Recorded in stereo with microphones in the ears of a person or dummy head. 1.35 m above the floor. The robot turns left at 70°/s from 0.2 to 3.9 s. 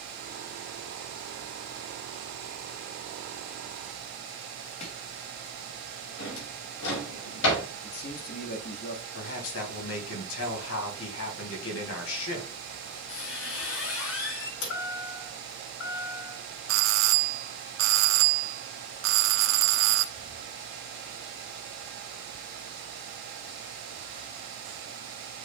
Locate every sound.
4.8 s chopping: 30° left (ahead or behind), 3 m
6.2 s a drawer: 65° left (ahead or behind), 5 m
7.8 s a man speaking: 45° left (ahead or behind), 1.3 m
9.1 s a man speaking: 75° left (ahead or behind), 3 m
12.8 s a squeak: 70° left (ahead or behind), 4 m
14.6 s a chime: 75° left (ahead or behind), 2 m
16.7 s a doorbell: 60° right (ahead or behind), 0.6 m
20.1 s a bird: 70° left (ahead or behind), 5.5 m